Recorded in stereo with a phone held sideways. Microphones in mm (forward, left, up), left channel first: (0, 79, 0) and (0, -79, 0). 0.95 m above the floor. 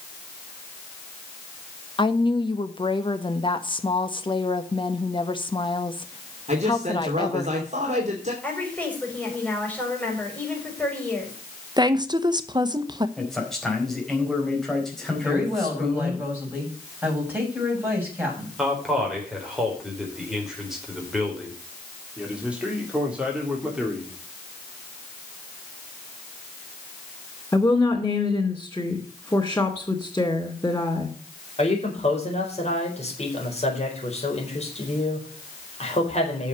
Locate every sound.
2.0 s a woman speaking: 30° left (ahead or behind), 1.1 m
6.5 s a man speaking: 45° right (ahead or behind), 2.5 m
8.4 s a woman speaking: 10° left (ahead or behind), 5.5 m
11.8 s a woman speaking: 25° right (ahead or behind), 0.9 m
13.2 s a man speaking: 5° left (ahead or behind), 4.5 m
15.2 s a woman speaking: 10° right (ahead or behind), 6.5 m
18.6 s a man speaking: centre (ahead or behind), 4.5 m
22.2 s a man speaking: 5° right (ahead or behind), 3 m
27.5 s a woman speaking: 20° left (ahead or behind), 2.5 m
31.6 s a man speaking: 45° left (ahead or behind), 4 m